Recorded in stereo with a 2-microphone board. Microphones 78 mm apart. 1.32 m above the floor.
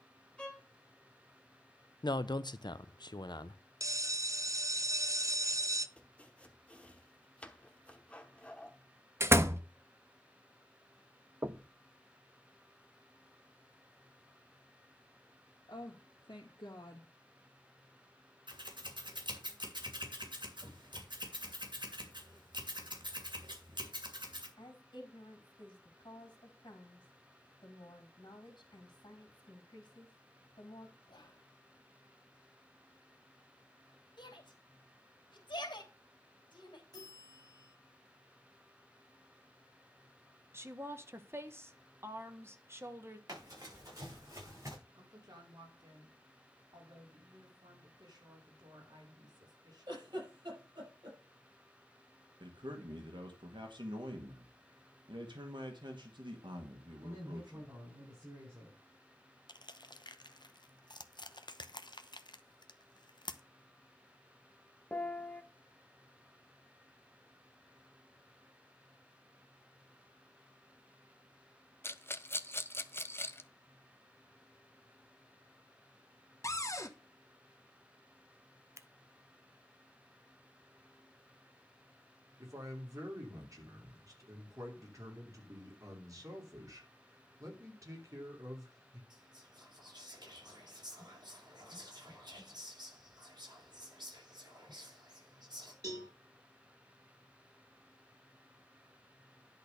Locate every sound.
0.4 s a violin: 15° left (ahead or behind), 2.0 m
2.0 s a man speaking: 70° left (ahead or behind), 0.7 m
3.8 s a bell: 45° right (ahead or behind), 0.5 m
6.0 s chopping: 15° left (ahead or behind), 1.0 m
9.2 s a door slam: 35° right (ahead or behind), 0.8 m
11.4 s knocking: 30° right (ahead or behind), 0.5 m
15.7 s a woman speaking: 80° left, 2.0 m
18.5 s scissors: 80° right, 2.5 m
24.6 s a woman speaking: 80° left, 2.5 m
31.1 s whispering: 70° left (ahead or behind), 1.6 m
34.2 s a shout: 80° left, 2.5 m
36.9 s a bell: 50° right (ahead or behind), 6 m
40.5 s a woman speaking: 30° right (ahead or behind), 1.2 m
43.3 s running footsteps: 55° right (ahead or behind), 7.5 m; by 44.8 s 45° right (ahead or behind), 7 m
45.0 s a woman speaking: 55° right (ahead or behind), 4.5 m
49.9 s a giggle: 65° right (ahead or behind), 6.5 m
52.4 s a man speaking: 80° right, 1.9 m
57.0 s a man speaking: 35° right (ahead or behind), 5 m
59.5 s crushing: 70° left (ahead or behind), 0.7 m
64.9 s a piano: 20° left (ahead or behind), 0.6 m
71.8 s a rattle: 30° left (ahead or behind), 0.6 m
76.4 s a cupboard door: 40° left (ahead or behind), 1.1 m
78.8 s scissors: 40° right (ahead or behind), 0.7 m
82.4 s a man speaking: 45° right (ahead or behind), 3 m
89.1 s whispering: 60° right (ahead or behind), 6 m
95.8 s a cowbell: 50° right (ahead or behind), 5 m